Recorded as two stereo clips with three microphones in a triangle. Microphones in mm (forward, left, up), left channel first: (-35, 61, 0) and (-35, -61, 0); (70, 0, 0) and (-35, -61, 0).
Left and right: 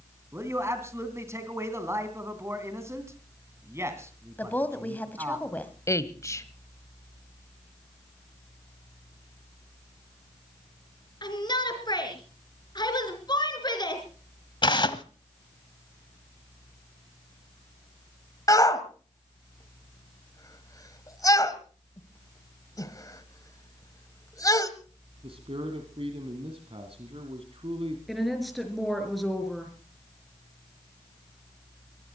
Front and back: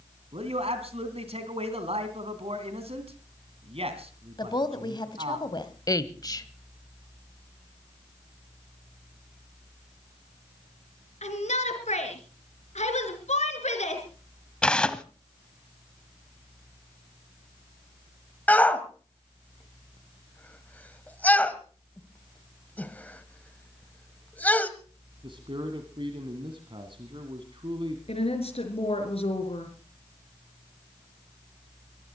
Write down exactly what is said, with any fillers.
Will you absolutely take away the life of a poor innocent? Yes. The bull that we had the trouble with. H. I'm not afraid. I was born for this. Oh! Oh! Oh! The spirit of freedom in this passenger was truly... In an instant more, it was over.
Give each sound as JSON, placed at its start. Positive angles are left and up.
{"t": 0.3, "sound": "a man speaking", "azimuth_deg": -155, "distance_m": 2.5}
{"t": 4.4, "sound": "a woman speaking", "azimuth_deg": 25, "distance_m": 1.7}
{"t": 5.9, "sound": "a woman speaking", "azimuth_deg": 50, "distance_m": 1.0}
{"t": 11.2, "sound": "a shout", "azimuth_deg": 40, "distance_m": 3.5}
{"t": 14.6, "sound": "tearing paper", "azimuth_deg": 110, "distance_m": 0.8}
{"t": 18.5, "sound": "a shout", "azimuth_deg": 95, "distance_m": 1.4}
{"t": 25.2, "sound": "a man speaking", "azimuth_deg": -115, "distance_m": 1.8}
{"t": 28.1, "sound": "a woman speaking", "azimuth_deg": 0, "distance_m": 4.5}